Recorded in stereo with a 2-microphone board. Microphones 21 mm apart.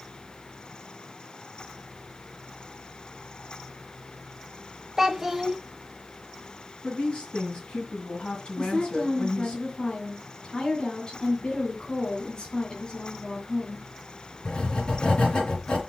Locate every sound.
5.0 s a child speaking: 20° right (ahead or behind), 0.9 m
6.8 s a woman speaking: 60° left (ahead or behind), 2.5 m
8.6 s a woman speaking: 50° left (ahead or behind), 3 m
14.4 s writing: 55° left (ahead or behind), 3.5 m